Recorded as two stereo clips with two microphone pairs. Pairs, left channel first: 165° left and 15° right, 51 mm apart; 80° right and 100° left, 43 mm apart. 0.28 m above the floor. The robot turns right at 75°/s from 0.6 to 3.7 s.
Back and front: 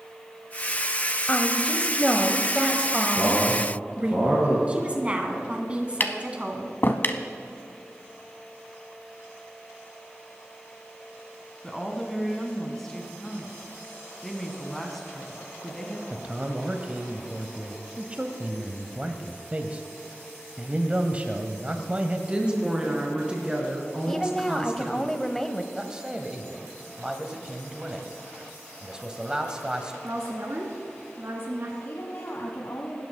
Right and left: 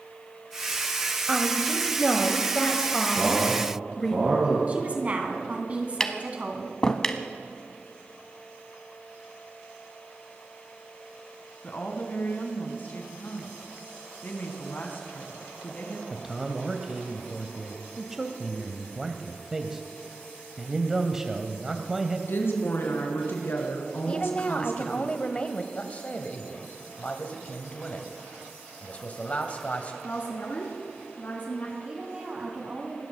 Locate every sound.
1.3 s a woman speaking: 165° left, 1.1 m; by 4.2 s 15° right, 1.1 m
3.1 s a man speaking: 15° left, 4.5 m; by 4.6 s 60° left, 4.5 m
4.7 s a woman speaking: 50° left, 2.5 m
6.0 s tapping: 150° right, 0.9 m
11.6 s a woman speaking: 110° right, 2.5 m
16.1 s a man speaking: 25° left, 1.1 m
22.3 s a woman speaking: 80° right, 3 m
24.1 s a woman speaking: 120° right, 1.0 m
25.7 s a man speaking: 75° right, 1.5 m
30.0 s a woman speaking: 40° right, 2.5 m
31.8 s a woman speaking: 145° left, 1.8 m